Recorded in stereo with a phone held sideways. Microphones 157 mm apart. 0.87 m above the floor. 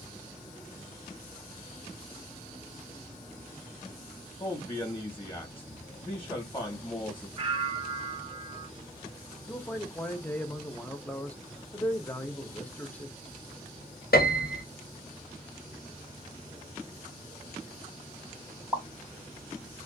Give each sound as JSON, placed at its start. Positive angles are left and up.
{"t": 4.4, "sound": "a man speaking", "side_deg": 15, "distance_m": 1.1}
{"t": 7.4, "sound": "a bell", "side_deg": -35, "distance_m": 1.4}
{"t": 9.5, "sound": "a man speaking", "side_deg": 10, "distance_m": 0.7}
{"t": 14.1, "sound": "a piano", "side_deg": 80, "distance_m": 0.6}
{"t": 18.7, "sound": "a pop", "side_deg": -15, "distance_m": 1.1}